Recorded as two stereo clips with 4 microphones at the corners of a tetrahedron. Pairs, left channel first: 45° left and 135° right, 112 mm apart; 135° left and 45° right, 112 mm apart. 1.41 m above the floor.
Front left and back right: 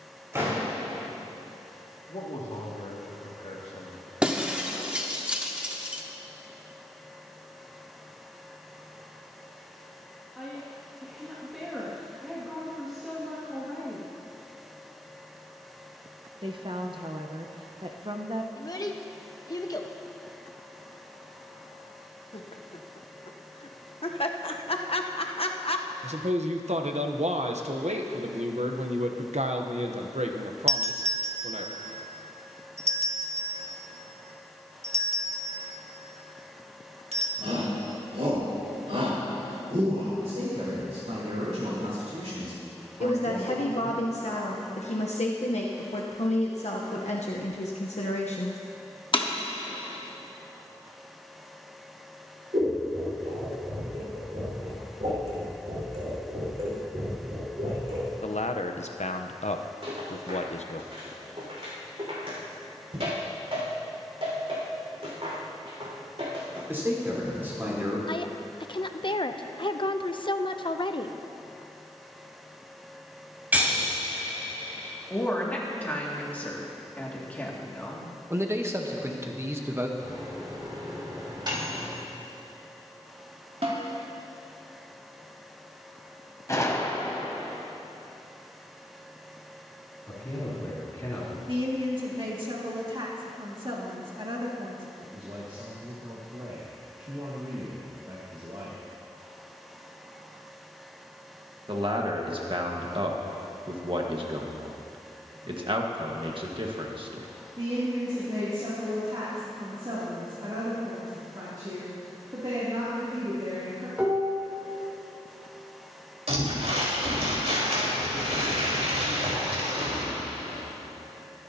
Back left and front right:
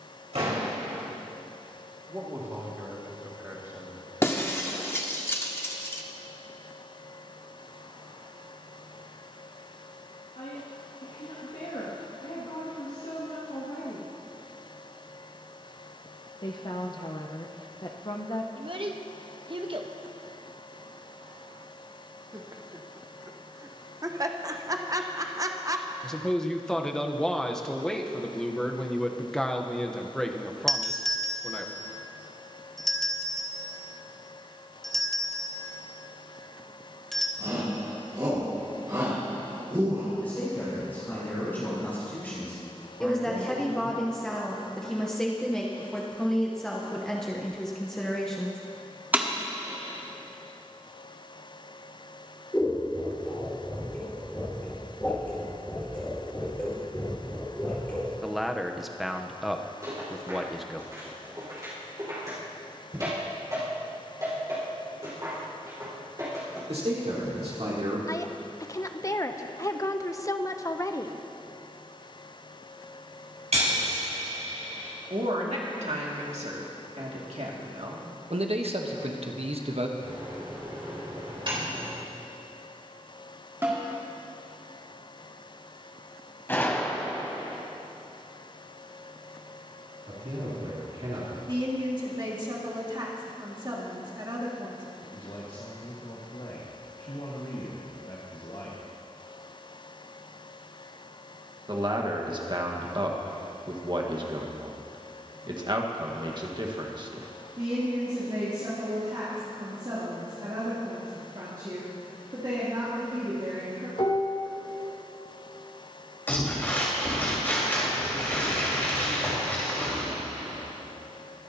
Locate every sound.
0.3 s a door slam: 70° right, 4.5 m
2.1 s a man speaking: 25° left, 2 m
4.2 s breaking glass: 160° left, 1.0 m
10.3 s a woman speaking: 140° left, 2 m
16.4 s a woman speaking: 175° right, 1.0 m
18.6 s a child speaking: 5° right, 1.0 m
22.3 s laughter: 15° left, 0.9 m
26.0 s a man speaking: 140° right, 0.9 m
30.7 s a doorbell: 140° right, 1.4 m
37.4 s a shout: 100° right, 5 m
40.2 s a man speaking: 155° right, 3.5 m
43.0 s a woman speaking: 50° left, 0.9 m
49.1 s breaking glass: 30° left, 1.2 m
52.5 s scissors: 150° right, 4.5 m
58.2 s a man speaking: 45° left, 0.8 m
59.8 s a rattle: 105° right, 5 m
66.7 s a man speaking: 65° right, 4 m
68.1 s a woman speaking: 80° left, 0.6 m
73.5 s breaking glass: 60° right, 4 m
75.1 s a woman speaking: 30° right, 2 m
78.3 s a man speaking: 70° right, 1.0 m
80.0 s a microwave: 90° right, 4 m
83.6 s a snare drum: 110° right, 2.5 m
86.5 s a gunshot: 80° left, 1.4 m
90.1 s a man speaking: 25° right, 3.5 m
91.5 s a woman speaking: 95° right, 2 m
95.0 s a man speaking: straight behind, 1.5 m
101.7 s a man speaking: 95° right, 1.5 m
107.6 s a woman speaking: 90° right, 3 m
114.0 s dishes clattering: 150° left, 3 m
116.3 s crumpling: 155° right, 4 m